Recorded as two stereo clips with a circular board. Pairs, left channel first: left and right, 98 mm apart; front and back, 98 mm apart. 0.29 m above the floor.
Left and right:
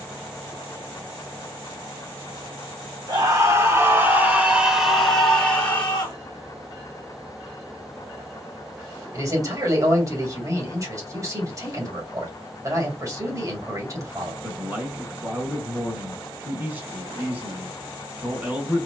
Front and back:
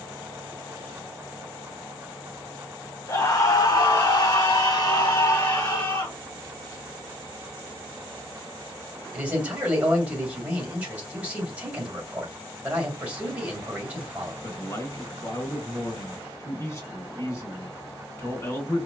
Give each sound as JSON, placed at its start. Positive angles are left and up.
{"t": 3.1, "sound": "a scream", "azimuth_deg": -50, "distance_m": 1.6}
{"t": 9.1, "sound": "a man speaking", "azimuth_deg": -115, "distance_m": 1.7}
{"t": 14.4, "sound": "a man speaking", "azimuth_deg": -35, "distance_m": 1.8}